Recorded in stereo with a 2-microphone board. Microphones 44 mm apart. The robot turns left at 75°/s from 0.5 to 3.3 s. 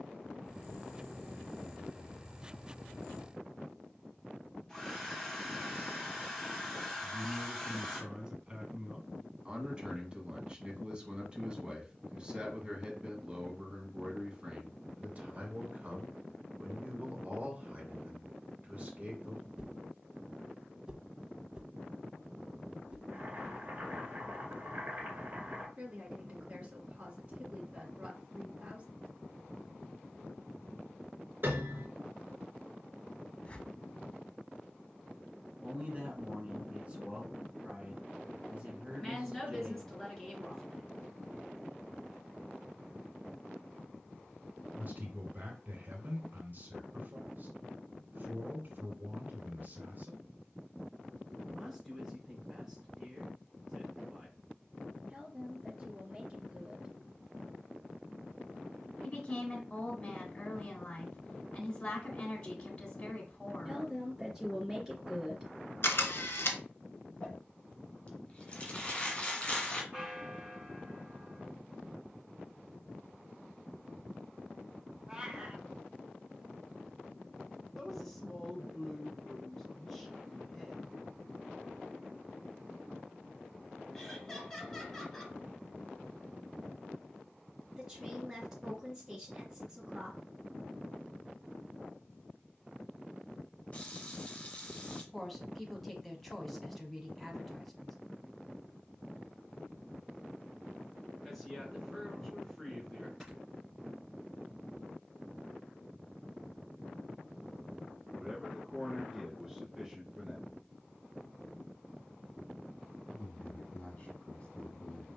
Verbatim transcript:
Do you notice any signs of packing up? On returning to lunch, Nicholas went up to his wife, who sat with her head bent low over her embroidery frame. The time will come when we will all hide again to escape the... Clearly I didn't declare so positively that I'd brought three thousand. Only that morning he had swelled with pride as he heard Man's no business to let a game ruffle him. Must he go back to heaven unsacrificed? Foiled for want of an assassin? You must do as you think best, dear, said his wife. Tell them that you will make him do it. He became an old man early in life, and his lack of energy kept us very poor. Tell them that you will make it good. There was a small blue bruise on his shaven head. The train left Oakland Station at six o'clock. Of course, people take their choice as to reading advertisements. As yet, the firms were free of the earth. Whatever the coroner did was sufficient for them. He had a flash across the ability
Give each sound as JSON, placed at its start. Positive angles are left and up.
{"t": 4.7, "sound": "a hair dryer", "side_deg": 10, "distance_m": 3.5}
{"t": 7.0, "sound": "a man speaking", "side_deg": -20, "distance_m": 1.4}
{"t": 9.4, "sound": "a man speaking", "side_deg": -20, "distance_m": 1.7}
{"t": 15.0, "sound": "a man speaking", "side_deg": -35, "distance_m": 2.0}
{"t": 19.6, "sound": "a whoosh", "side_deg": -20, "distance_m": 0.5}
{"t": 23.1, "sound": "boiling", "side_deg": -40, "distance_m": 1.9}
{"t": 25.8, "sound": "a woman speaking", "side_deg": -25, "distance_m": 1.9}
{"t": 31.4, "sound": "a piano", "side_deg": -55, "distance_m": 1.0}
{"t": 33.5, "sound": "a whoosh", "side_deg": 25, "distance_m": 0.6}
{"t": 35.6, "sound": "a man speaking", "side_deg": -30, "distance_m": 3.0}
{"t": 39.0, "sound": "a woman speaking", "side_deg": 5, "distance_m": 3.0}
{"t": 44.8, "sound": "a man speaking", "side_deg": -45, "distance_m": 1.8}
{"t": 51.4, "sound": "a man speaking", "side_deg": -5, "distance_m": 3.5}
{"t": 55.1, "sound": "a woman speaking", "side_deg": -15, "distance_m": 3.0}
{"t": 59.0, "sound": "a woman speaking", "side_deg": 25, "distance_m": 1.2}
{"t": 63.6, "sound": "a woman speaking", "side_deg": -10, "distance_m": 3.0}
{"t": 65.8, "sound": "a camera shutter", "side_deg": 60, "distance_m": 0.8}
{"t": 67.2, "sound": "crumpling", "side_deg": 25, "distance_m": 1.5}
{"t": 69.9, "sound": "a bell", "side_deg": -15, "distance_m": 3.5}
{"t": 75.1, "sound": "a cat meowing", "side_deg": -15, "distance_m": 1.6}
{"t": 77.8, "sound": "a woman speaking", "side_deg": 5, "distance_m": 1.0}
{"t": 83.9, "sound": "laughter", "side_deg": 5, "distance_m": 3.0}
{"t": 87.8, "sound": "a woman speaking", "side_deg": -10, "distance_m": 3.0}
{"t": 93.7, "sound": "a running tap", "side_deg": 30, "distance_m": 1.4}
{"t": 95.1, "sound": "a woman speaking", "side_deg": 0, "distance_m": 1.1}
{"t": 101.2, "sound": "a woman speaking", "side_deg": 0, "distance_m": 2.5}
{"t": 103.2, "sound": "snoring", "side_deg": 0, "distance_m": 3.0}
{"t": 108.2, "sound": "a man speaking", "side_deg": -20, "distance_m": 2.5}
{"t": 113.1, "sound": "a man speaking", "side_deg": 30, "distance_m": 1.4}